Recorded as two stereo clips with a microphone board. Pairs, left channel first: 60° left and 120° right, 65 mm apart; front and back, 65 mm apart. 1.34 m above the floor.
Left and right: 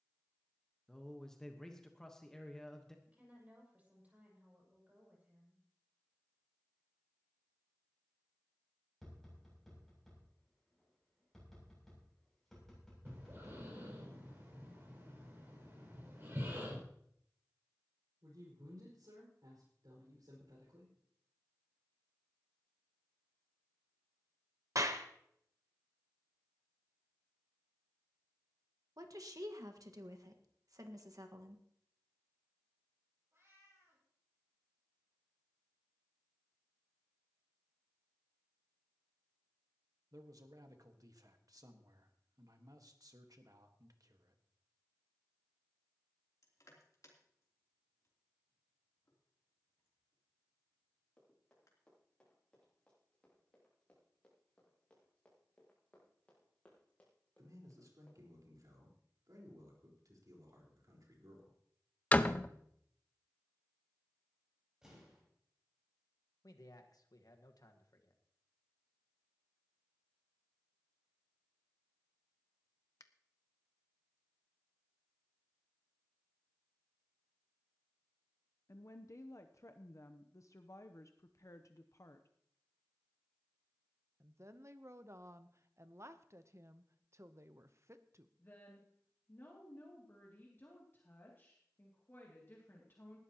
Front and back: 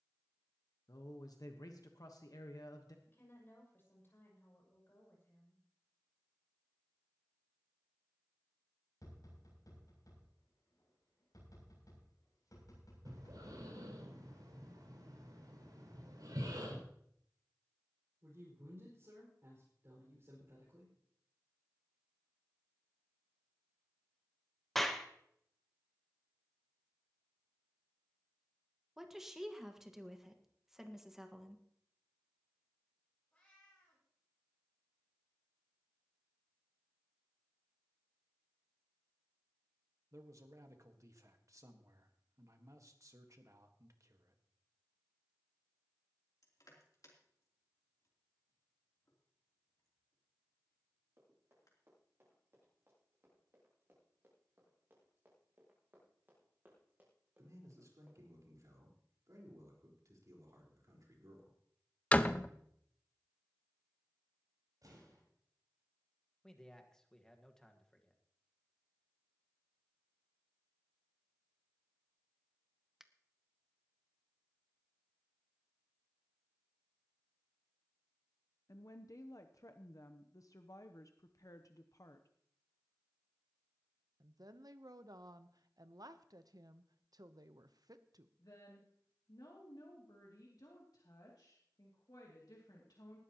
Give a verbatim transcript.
So, as they raced across the area of De- He cannot know for some time how it will go with him. Were you wounded, sir? Asked Donahue sympathetically. "What does she have to do with it?" said Missus Evelyn. There was a radical defect somewhere, and I must search it out and cure it. The man is a striking-looking fellow, very well equipped to steal the heart of a country girl. With the axe, we had no time to forget. And when daylight threatened them, the survivors prepared to depart. And then they rode on and laughed at him till they were fit to. Then, "No, no, Bertie, don't touch," in quite a different tone.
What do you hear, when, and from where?
0.9 s a man speaking: 20° right, 1.2 m
3.0 s a woman speaking: 55° right, 6 m
9.0 s tapping: 25° right, 7.5 m
13.1 s breathing: 175° right, 6 m
18.2 s a man speaking: 135° right, 5 m
24.8 s a clap: 90° right, 1.1 m
29.0 s a woman speaking: 95° right, 1.5 m
33.3 s a cat meowing: 70° right, 9.5 m
40.1 s a man speaking: 145° right, 1.5 m
46.4 s crushing: 25° left, 3 m
51.2 s running footsteps: 135° left, 7.5 m; by 58.3 s 120° left, 3 m
57.4 s a man speaking: 145° right, 4.5 m
62.1 s a door slam: 35° left, 0.5 m
64.8 s an explosion: 160° left, 8.5 m
66.4 s a man speaking: 80° left, 1.5 m
73.0 s a finger snap: 95° left, 0.7 m
78.7 s a woman speaking: 25° left, 0.8 m
84.2 s a woman speaking: 165° right, 0.9 m
88.4 s a woman speaking: 5° left, 2.5 m